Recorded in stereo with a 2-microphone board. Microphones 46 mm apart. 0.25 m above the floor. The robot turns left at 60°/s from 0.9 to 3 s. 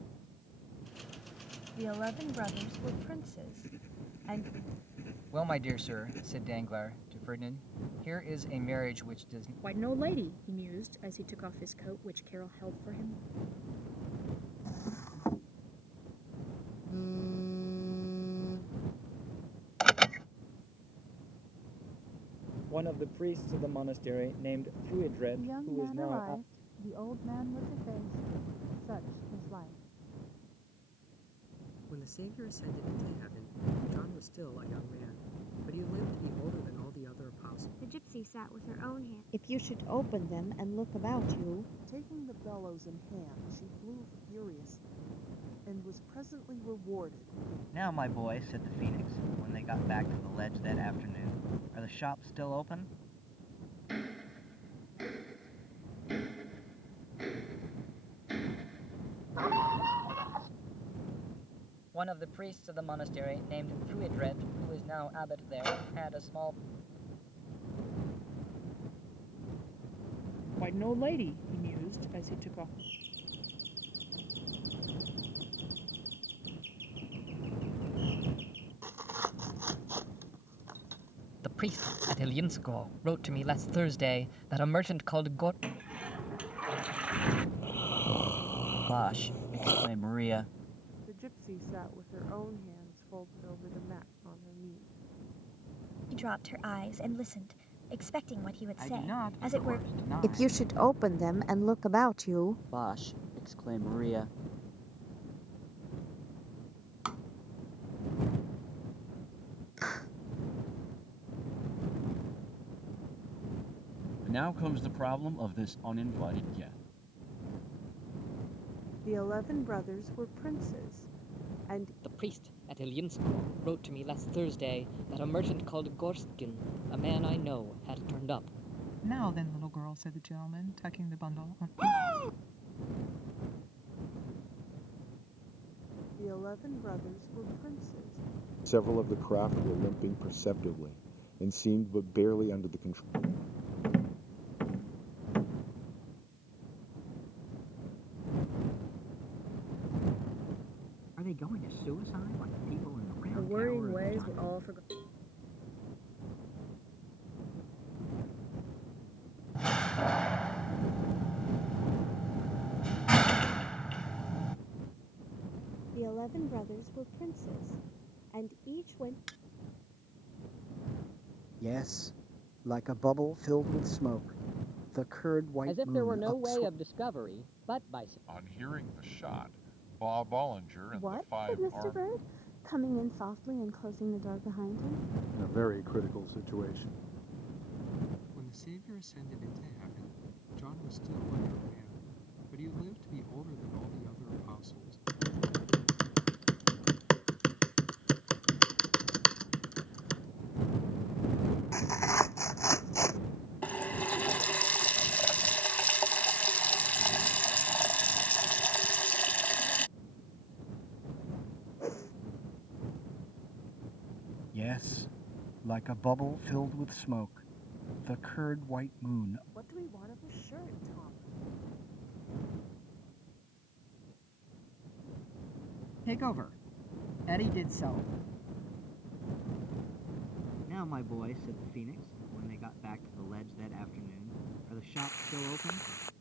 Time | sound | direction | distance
1.8 | a woman speaking | 30° right (ahead or behind) | ?
3.5 | writing | 55° left (ahead or behind) | ?
5.3 | a man speaking | 20° right (ahead or behind) | ?
9.6 | a woman speaking | 55° right (ahead or behind) | ?
14.7 | a drawer | 60° left (ahead or behind) | ?
16.9 | a phone buzzing | 80° left | ?
19.8 | an alarm | 15° left (ahead or behind) | ?
22.7 | a man speaking | 70° right (ahead or behind) | ?
25.4 | a woman speaking | 55° right (ahead or behind) | ?
31.9 | a man speaking | 65° left (ahead or behind) | ?
37.8 | a woman speaking | 45° left (ahead or behind) | ?
39.3 | a woman speaking | 65° left (ahead or behind) | ?
41.9 | a woman speaking | 60° right (ahead or behind) | ?
47.7 | a man speaking | 30° left (ahead or behind) | ?
53.9 | ticking | centre (ahead or behind) | ?
59.4 | a scream | 70° right (ahead or behind) | ?
61.9 | a man speaking | 20° right (ahead or behind) | ?
65.6 | a microwave | 20° left (ahead or behind) | ?
70.6 | a woman speaking | 50° left (ahead or behind) | ?
72.8 | a doorbell | 60° right (ahead or behind) | ?
78.8 | tearing paper | 55° right (ahead or behind) | ?
81.4 | a man speaking | centre (ahead or behind) | ?
85.6 | a toilet flushing | 25° right (ahead or behind) | ?
87.5 | snoring | 55° left (ahead or behind) | ?
88.9 | a man speaking | 25° left (ahead or behind) | ?
91.1 | a woman speaking | 50° right (ahead or behind) | ?
96.1 | a woman speaking | 15° right (ahead or behind) | ?
98.8 | a man speaking | 40° left (ahead or behind) | ?
100.2 | a woman speaking | centre (ahead or behind) | ?
102.7 | a man speaking | 5° left (ahead or behind) | ?
107.0 | tapping | 20° right (ahead or behind) | ?
109.8 | a hiss | 10° left (ahead or behind) | ?
114.2 | a man speaking | 10° right (ahead or behind) | ?
119.0 | a woman speaking | 10° left (ahead or behind) | ?
122.0 | a man speaking | 5° left (ahead or behind) | ?
129.0 | a woman speaking | 25° right (ahead or behind) | ?
131.8 | a shout | 25° right (ahead or behind) | ?
136.2 | a woman speaking | 75° left (ahead or behind) | ?
138.7 | a man speaking | 75° left (ahead or behind) | ?
143.1 | a rattle | 25° left (ahead or behind) | ?
151.2 | a man speaking | 40° left (ahead or behind) | ?
153.3 | a woman speaking | 65° right (ahead or behind) | ?
154.9 | a cowbell | 30° right (ahead or behind) | ?
159.6 | a door slam | 15° left (ahead or behind) | ?
165.9 | a woman speaking | 80° left | ?
169.3 | a ringtone | 5° right (ahead or behind) | ?
171.6 | a man speaking | 10° right (ahead or behind) | ?
175.7 | a man speaking | 30° right (ahead or behind) | ?
178.3 | a man speaking | 15° right (ahead or behind) | ?
180.9 | a woman speaking | 65° right (ahead or behind) | ?
185.3 | a man speaking | 60° left (ahead or behind) | ?
188.3 | a man speaking | 5° left (ahead or behind) | ?
195.1 | typing on a keyboard | 20° left (ahead or behind) | ?
201.7 | tearing paper | 75° left (ahead or behind) | ?
203.6 | a running tap | 35° left (ahead or behind) | ?
211.8 | a whoosh | 75° left (ahead or behind) | ?
214.5 | a man speaking | 40° left (ahead or behind) | ?
219.6 | a woman speaking | 65° left (ahead or behind) | ?
226.1 | a woman speaking | 50° left (ahead or behind) | ?
230.7 | a man speaking | 10° right (ahead or behind) | ?
235.0 | frying | 85° left | ?